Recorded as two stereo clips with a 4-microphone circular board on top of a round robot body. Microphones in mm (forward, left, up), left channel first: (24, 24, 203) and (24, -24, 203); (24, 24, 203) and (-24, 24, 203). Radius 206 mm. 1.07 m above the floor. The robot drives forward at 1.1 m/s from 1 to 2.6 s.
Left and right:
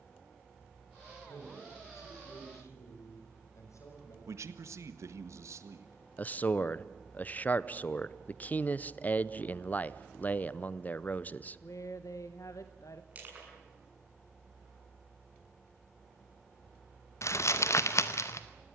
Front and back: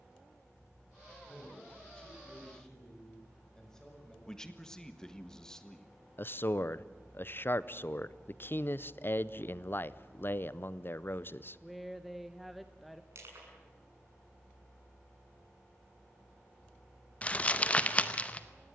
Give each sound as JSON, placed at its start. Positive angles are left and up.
{"t": 1.3, "sound": "a man speaking", "azimuth_deg": 70, "distance_m": 7.0}
{"t": 4.3, "sound": "a man speaking", "azimuth_deg": -75, "distance_m": 1.8}
{"t": 6.2, "sound": "a man speaking", "azimuth_deg": 35, "distance_m": 0.9}
{"t": 11.6, "sound": "a woman speaking", "azimuth_deg": 90, "distance_m": 0.9}
{"t": 13.1, "sound": "crushing", "azimuth_deg": -150, "distance_m": 7.5}
{"t": 17.2, "sound": "crumpling", "azimuth_deg": 65, "distance_m": 0.7}